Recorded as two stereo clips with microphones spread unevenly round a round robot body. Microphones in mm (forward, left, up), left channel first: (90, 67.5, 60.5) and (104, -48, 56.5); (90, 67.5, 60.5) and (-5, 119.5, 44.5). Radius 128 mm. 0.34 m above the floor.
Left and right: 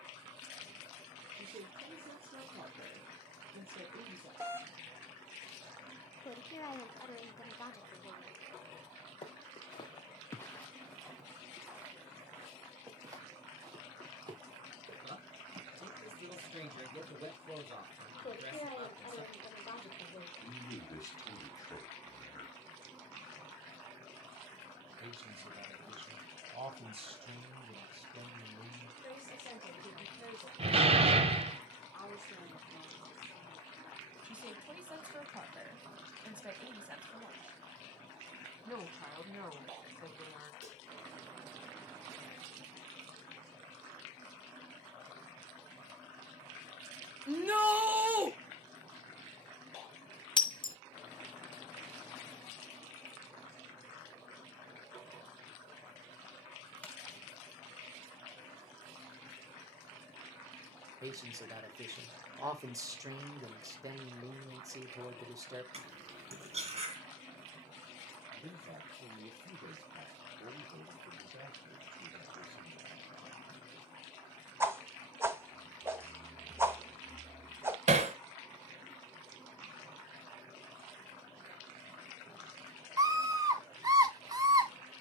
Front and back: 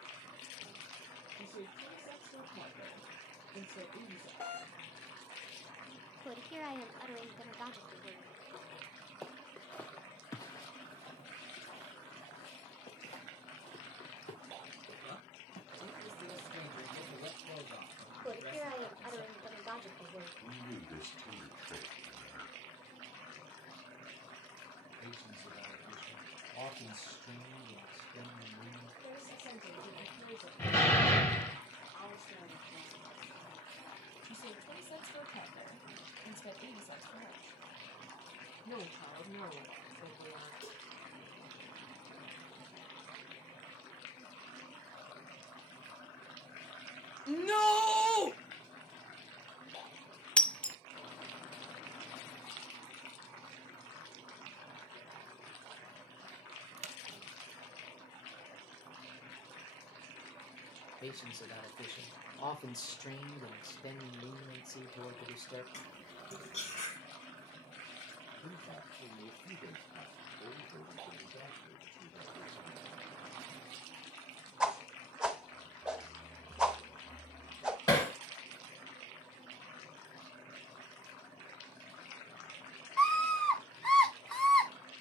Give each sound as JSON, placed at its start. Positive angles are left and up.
{"t": 1.3, "sound": "a woman speaking", "azimuth_deg": -45, "distance_m": 5.0}
{"t": 4.4, "sound": "a doorbell", "azimuth_deg": -90, "distance_m": 1.8}
{"t": 6.2, "sound": "a woman speaking", "azimuth_deg": 85, "distance_m": 0.9}
{"t": 9.2, "sound": "footsteps", "azimuth_deg": 60, "distance_m": 2.5}
{"t": 15.0, "sound": "a man speaking", "azimuth_deg": -45, "distance_m": 5.0}
{"t": 18.2, "sound": "a woman speaking", "azimuth_deg": 65, "distance_m": 1.8}
{"t": 20.4, "sound": "a man speaking", "azimuth_deg": 40, "distance_m": 3.0}
{"t": 25.0, "sound": "a man speaking", "azimuth_deg": -65, "distance_m": 2.0}
{"t": 29.0, "sound": "a woman speaking", "azimuth_deg": -5, "distance_m": 5.5}
{"t": 30.6, "sound": "a door slam", "azimuth_deg": -100, "distance_m": 0.9}
{"t": 31.9, "sound": "a woman speaking", "azimuth_deg": 25, "distance_m": 3.5}
{"t": 34.2, "sound": "a woman speaking", "azimuth_deg": -5, "distance_m": 2.5}
{"t": 38.6, "sound": "a woman speaking", "azimuth_deg": -5, "distance_m": 3.0}
{"t": 40.6, "sound": "dishes clattering", "azimuth_deg": -10, "distance_m": 5.5}
{"t": 47.3, "sound": "a shout", "azimuth_deg": -120, "distance_m": 1.1}
{"t": 50.4, "sound": "breaking glass", "azimuth_deg": 55, "distance_m": 0.9}
{"t": 56.8, "sound": "a splash", "azimuth_deg": 180, "distance_m": 0.5}
{"t": 61.0, "sound": "a man speaking", "azimuth_deg": -65, "distance_m": 1.4}
{"t": 65.7, "sound": "cutlery clinking", "azimuth_deg": -55, "distance_m": 3.0}
{"t": 68.3, "sound": "a man speaking", "azimuth_deg": -45, "distance_m": 7.5}
{"t": 74.6, "sound": "a whoosh", "azimuth_deg": -140, "distance_m": 0.5}
{"t": 77.9, "sound": "hammering", "azimuth_deg": -100, "distance_m": 1.0}
{"t": 83.0, "sound": "a scream", "azimuth_deg": -120, "distance_m": 1.2}